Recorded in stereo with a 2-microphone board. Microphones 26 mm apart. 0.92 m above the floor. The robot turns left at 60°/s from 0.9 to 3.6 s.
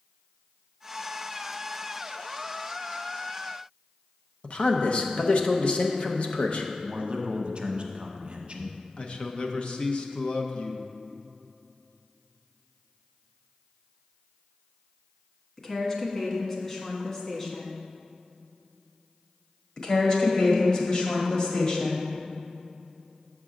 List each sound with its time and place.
4.4 s a man speaking: 50° left (ahead or behind), 0.8 m
6.8 s a man speaking: 40° right (ahead or behind), 0.8 m
9.0 s a man speaking: 45° left (ahead or behind), 0.7 m
15.6 s a woman speaking: 20° left (ahead or behind), 1.5 m
19.8 s a woman speaking: 40° left (ahead or behind), 1.5 m